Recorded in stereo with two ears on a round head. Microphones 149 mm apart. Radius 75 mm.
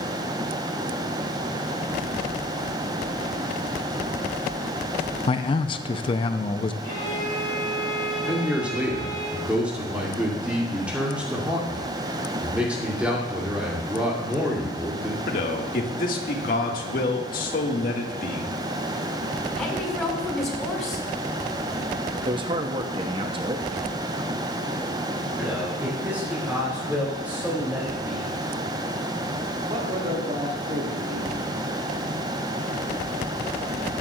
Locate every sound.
5.3 s a man speaking: 30° left (ahead or behind), 0.7 m
6.8 s a violin: 25° left (ahead or behind), 5.5 m
8.3 s a man speaking: 5° right (ahead or behind), 2.5 m
15.3 s a man speaking: 55° left (ahead or behind), 1.8 m
19.6 s a woman speaking: 5° left (ahead or behind), 5.5 m
22.2 s a man speaking: 30° right (ahead or behind), 0.9 m
25.4 s a man speaking: 10° right (ahead or behind), 3.5 m
29.7 s a man speaking: 40° right (ahead or behind), 3 m